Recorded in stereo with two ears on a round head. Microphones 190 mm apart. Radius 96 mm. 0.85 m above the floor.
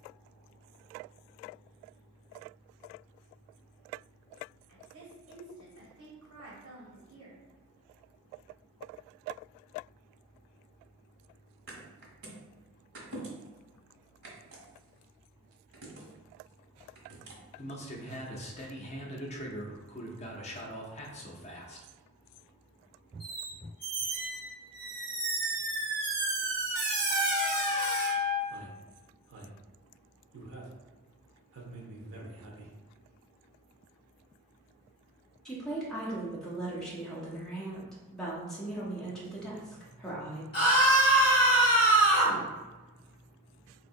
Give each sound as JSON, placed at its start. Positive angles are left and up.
{"t": 4.7, "sound": "a woman speaking", "side_deg": -65, "distance_m": 1.7}
{"t": 11.7, "sound": "a thud", "side_deg": -70, "distance_m": 1.5}
{"t": 17.6, "sound": "a man speaking", "side_deg": 30, "distance_m": 0.6}
{"t": 23.2, "sound": "a squeak", "side_deg": -50, "distance_m": 1.9}
{"t": 27.1, "sound": "a trumpet", "side_deg": -10, "distance_m": 1.0}
{"t": 28.5, "sound": "a man speaking", "side_deg": -65, "distance_m": 0.9}
{"t": 35.5, "sound": "a woman speaking", "side_deg": 0, "distance_m": 0.8}
{"t": 40.5, "sound": "a scream", "side_deg": 25, "distance_m": 1.6}